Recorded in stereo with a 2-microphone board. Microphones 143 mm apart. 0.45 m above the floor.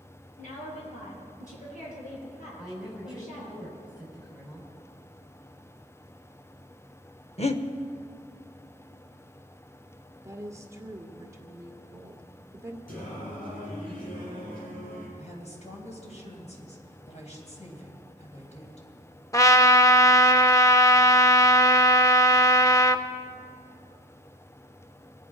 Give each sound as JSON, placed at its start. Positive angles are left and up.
{"t": 0.4, "sound": "a woman speaking", "side_deg": 65, "distance_m": 7.5}
{"t": 2.6, "sound": "a woman speaking", "side_deg": 30, "distance_m": 3.0}
{"t": 7.4, "sound": "breathing", "side_deg": 45, "distance_m": 0.8}
{"t": 10.2, "sound": "a woman speaking", "side_deg": -20, "distance_m": 1.4}
{"t": 12.9, "sound": "singing", "side_deg": 75, "distance_m": 7.5}
{"t": 15.2, "sound": "a woman speaking", "side_deg": 50, "distance_m": 3.0}
{"t": 19.3, "sound": "a trumpet", "side_deg": 25, "distance_m": 0.6}